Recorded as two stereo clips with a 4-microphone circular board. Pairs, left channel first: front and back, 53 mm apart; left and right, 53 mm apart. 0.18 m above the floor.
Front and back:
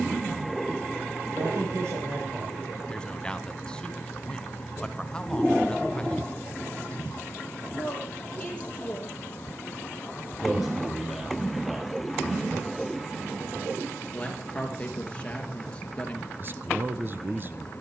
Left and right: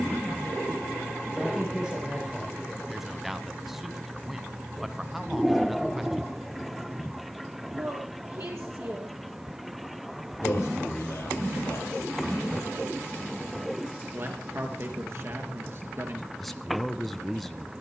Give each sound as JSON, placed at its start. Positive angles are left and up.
{"t": 1.4, "sound": "a man speaking", "azimuth_deg": -165, "distance_m": 4.5}
{"t": 2.9, "sound": "a man speaking", "azimuth_deg": -15, "distance_m": 1.1}
{"t": 7.7, "sound": "a woman speaking", "azimuth_deg": -65, "distance_m": 3.5}
{"t": 10.4, "sound": "a man speaking", "azimuth_deg": 95, "distance_m": 4.0}
{"t": 14.0, "sound": "a man speaking", "azimuth_deg": -65, "distance_m": 3.5}
{"t": 16.4, "sound": "a man speaking", "azimuth_deg": 180, "distance_m": 1.3}